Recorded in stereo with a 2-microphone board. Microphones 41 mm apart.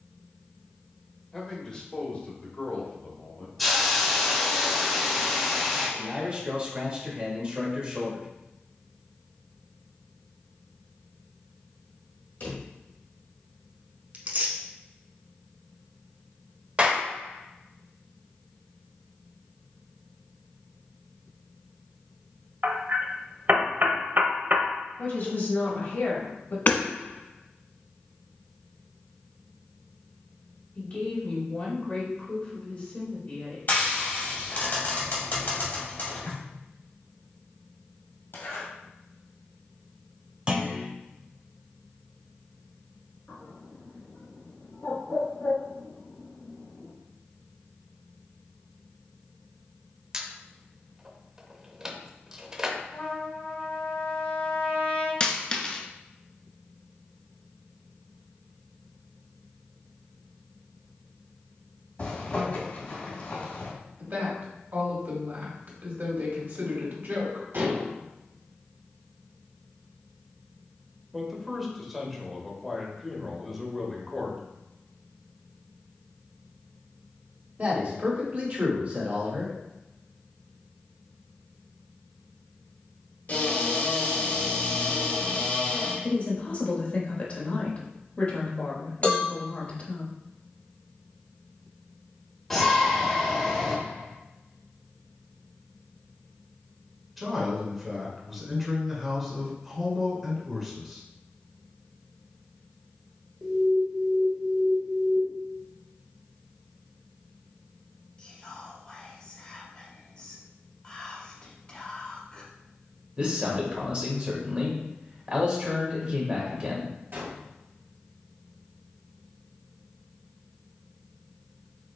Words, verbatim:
Having disposed of the girl for the moment, The Irish girl scratched her head and shrugged her shoulders. But it was not a hare, but he gave me one great proof of his sympathy at it. At that, all of them laughed, as though they considered it a joke. but the first essential of a quiet funeral is a willing corpse. That is perfectly true, said Oliver. It is impossible to think of it tonight, returned Barbara in an alarmed tone. The child, in fact, was entering the house of Homo and Ursus. It always happens after dark. This sounded promising, certainly. Alice turned and came back again.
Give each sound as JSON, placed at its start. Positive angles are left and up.
{"t": 1.3, "sound": "a man speaking", "side_deg": 15, "distance_m": 1.1}
{"t": 3.6, "sound": "a hiss", "side_deg": 5, "distance_m": 1.1}
{"t": 6.0, "sound": "a man speaking", "side_deg": -30, "distance_m": 1.2}
{"t": 12.4, "sound": "a drawer", "side_deg": 60, "distance_m": 1.3}
{"t": 14.1, "sound": "tearing paper", "side_deg": -50, "distance_m": 0.8}
{"t": 16.8, "sound": "a clap", "side_deg": -30, "distance_m": 1.0}
{"t": 22.6, "sound": "hammering", "side_deg": -50, "distance_m": 0.5}
{"t": 25.0, "sound": "a woman speaking", "side_deg": 60, "distance_m": 1.4}
{"t": 26.7, "sound": "hammering", "side_deg": 50, "distance_m": 0.8}
{"t": 30.8, "sound": "a woman speaking", "side_deg": 35, "distance_m": 1.5}
{"t": 33.7, "sound": "frying", "side_deg": 50, "distance_m": 1.5}
{"t": 38.3, "sound": "a zipper", "side_deg": 80, "distance_m": 1.7}
{"t": 40.5, "sound": "a clunk", "side_deg": -30, "distance_m": 1.0}
{"t": 43.3, "sound": "a bird", "side_deg": 65, "distance_m": 1.0}
{"t": 50.1, "sound": "a squeak", "side_deg": -15, "distance_m": 0.5}
{"t": 52.9, "sound": "a trumpet", "side_deg": 60, "distance_m": 2.0}
{"t": 55.2, "sound": "a dropped coin", "side_deg": 25, "distance_m": 0.6}
{"t": 62.0, "sound": "a zipper", "side_deg": 40, "distance_m": 1.8}
{"t": 64.0, "sound": "a woman speaking", "side_deg": -60, "distance_m": 1.7}
{"t": 67.5, "sound": "dishes clattering", "side_deg": -65, "distance_m": 2.0}
{"t": 71.1, "sound": "a man speaking", "side_deg": -5, "distance_m": 1.0}
{"t": 77.6, "sound": "a man speaking", "side_deg": -40, "distance_m": 1.5}
{"t": 83.3, "sound": "a cupboard door", "side_deg": 50, "distance_m": 1.5}
{"t": 86.0, "sound": "a woman speaking", "side_deg": 40, "distance_m": 1.2}
{"t": 89.0, "sound": "a cowbell", "side_deg": 35, "distance_m": 1.1}
{"t": 92.5, "sound": "a shout", "side_deg": 10, "distance_m": 1.1}
{"t": 97.2, "sound": "a man speaking", "side_deg": 0, "distance_m": 1.4}
{"t": 103.4, "sound": "an alarm", "side_deg": -20, "distance_m": 0.9}
{"t": 108.2, "sound": "whispering", "side_deg": 25, "distance_m": 1.2}
{"t": 113.2, "sound": "a man speaking", "side_deg": -30, "distance_m": 1.6}
{"t": 117.1, "sound": "a gunshot", "side_deg": -55, "distance_m": 1.7}